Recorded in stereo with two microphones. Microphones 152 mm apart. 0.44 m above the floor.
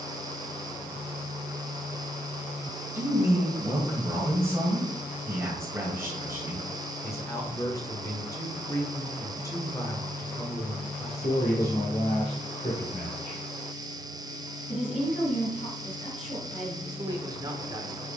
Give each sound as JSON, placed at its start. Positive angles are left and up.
{"t": 3.0, "sound": "a man speaking", "side_deg": -20, "distance_m": 1.8}
{"t": 7.0, "sound": "a man speaking", "side_deg": 20, "distance_m": 1.4}
{"t": 11.0, "sound": "a man speaking", "side_deg": 40, "distance_m": 1.3}
{"t": 14.7, "sound": "a woman speaking", "side_deg": 60, "distance_m": 2.5}
{"t": 16.8, "sound": "a man speaking", "side_deg": -25, "distance_m": 1.1}